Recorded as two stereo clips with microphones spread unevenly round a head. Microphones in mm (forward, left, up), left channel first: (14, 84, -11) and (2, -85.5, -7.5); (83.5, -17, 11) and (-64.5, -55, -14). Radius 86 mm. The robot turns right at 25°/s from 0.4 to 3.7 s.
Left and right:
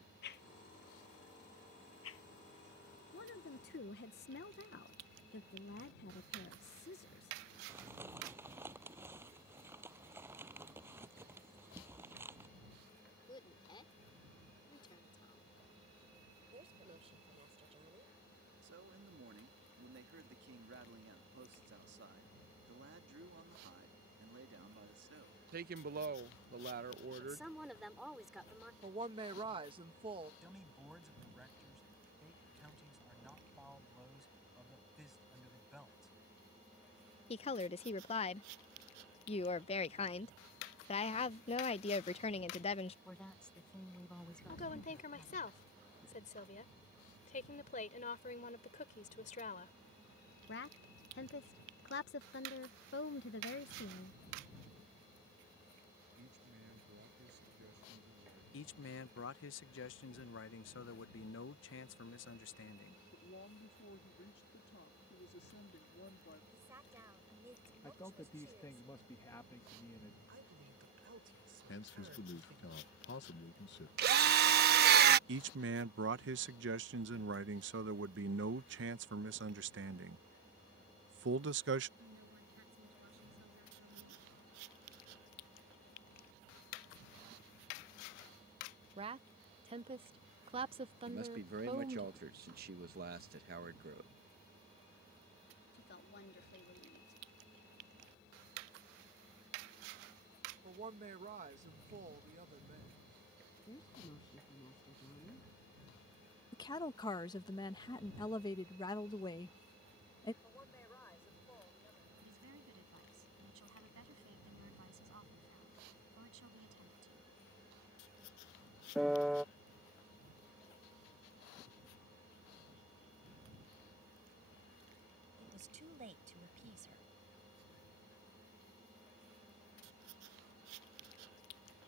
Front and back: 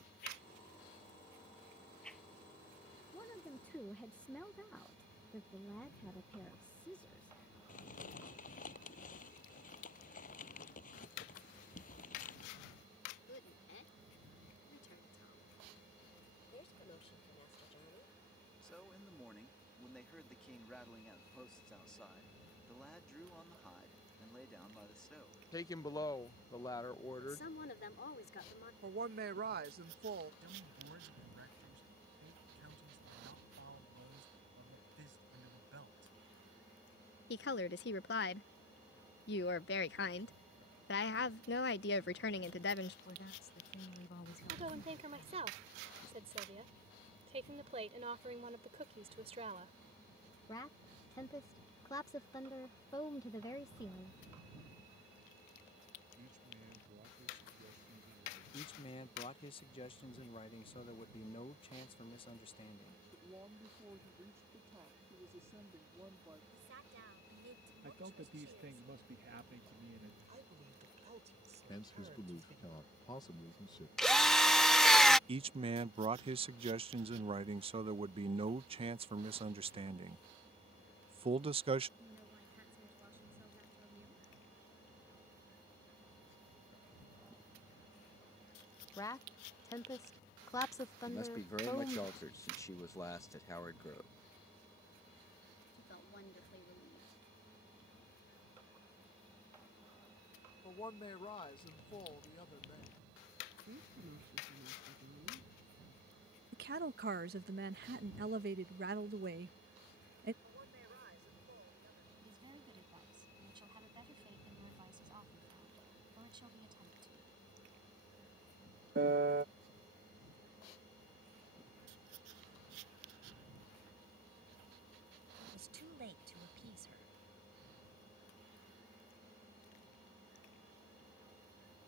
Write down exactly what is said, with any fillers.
One of them, too, had smelled out that the lad had a pair of scissors. Good net, returned Tom. Here's promotion for Master Johnny. So in the morning, when they heard the king rattling out posts outside, the lad drew on the hide and lay down by the stove. Take him below, the latter ordered. Some one of them always got the mark. But one may rise and fall. Young boards and directors, big accountants, and not foul blows of a fist under the belt. He colored as he replied, "You are very kind, but I have no idea of returning into Devonshire." Well, that's the thing we've always got. I'll go and thank her myself, said Sylvia, taking the plate and offering one of the cookies to Estralla. Wrath, tempest, claps of thunder, foam to the very ceiling. Each man brought his suggestions in writing. Each man brought his suggestions in writing so there would be no chance for misunderstanding. But long before he reached the top, he was ascending one by one. He sat down amid I felt that these things must be happening to me in a... I believe the Peltians... Hence his belief cannot possibly consider. Each man brought his suggestions in writing so there would be no chance for misunderstanding. Full discussion. Wrath, tempest, claps of thunder. Must be very foam. Much altered since she was last at Howard Grove. He felt wonderfully relieved. For one may rise and fall, the other may. The cattle cars of the Manhattan Elevated rattled away. It one may rise and fall. It is very good advice, and it shall have a better fate than your advice is often found, for it shall be attended to. It was too late to appease her.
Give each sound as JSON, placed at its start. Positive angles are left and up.
{"t": 0.2, "sound": "a whoosh", "azimuth_deg": 60}
{"t": 3.1, "sound": "a woman speaking", "azimuth_deg": 90}
{"t": 7.7, "sound": "crumpling", "azimuth_deg": -15}
{"t": 13.3, "sound": "a woman speaking", "azimuth_deg": 20}
{"t": 16.5, "sound": "a woman speaking", "azimuth_deg": -35}
{"t": 18.6, "sound": "a man speaking", "azimuth_deg": -70}
{"t": 25.5, "sound": "a woman speaking", "azimuth_deg": -55}
{"t": 27.2, "sound": "a woman speaking", "azimuth_deg": -5}
{"t": 28.8, "sound": "a woman speaking", "azimuth_deg": -155}
{"t": 30.4, "sound": "a man speaking", "azimuth_deg": 180}
{"t": 37.3, "sound": "a woman speaking", "azimuth_deg": 35}
{"t": 43.0, "sound": "a woman speaking", "azimuth_deg": 5}
{"t": 44.5, "sound": "a woman speaking", "azimuth_deg": 135}
{"t": 50.5, "sound": "a woman speaking", "azimuth_deg": 90}
{"t": 56.2, "sound": "a man speaking", "azimuth_deg": -125}
{"t": 58.5, "sound": "a man speaking", "azimuth_deg": 80}
{"t": 63.1, "sound": "a woman speaking", "azimuth_deg": 120}
{"t": 66.5, "sound": "a woman speaking", "azimuth_deg": -170}
{"t": 67.8, "sound": "a man speaking", "azimuth_deg": 160}
{"t": 70.3, "sound": "a woman speaking", "azimuth_deg": -120}
{"t": 71.7, "sound": "a man speaking", "azimuth_deg": 85}
{"t": 74.0, "sound": "a drill", "azimuth_deg": -70}
{"t": 75.3, "sound": "a man speaking", "azimuth_deg": -115}
{"t": 82.0, "sound": "a woman speaking", "azimuth_deg": -90}
{"t": 89.0, "sound": "a woman speaking", "azimuth_deg": -55}
{"t": 91.1, "sound": "a man speaking", "azimuth_deg": -60}
{"t": 95.7, "sound": "a woman speaking", "azimuth_deg": 55}
{"t": 100.6, "sound": "a woman speaking", "azimuth_deg": -45}
{"t": 103.7, "sound": "a woman speaking", "azimuth_deg": 155}
{"t": 106.5, "sound": "a woman speaking", "azimuth_deg": 155}
{"t": 110.4, "sound": "a woman speaking", "azimuth_deg": 165}
{"t": 112.2, "sound": "a woman speaking", "azimuth_deg": -105}
{"t": 119.0, "sound": "a piano", "azimuth_deg": 175}
{"t": 125.4, "sound": "a woman speaking", "azimuth_deg": -145}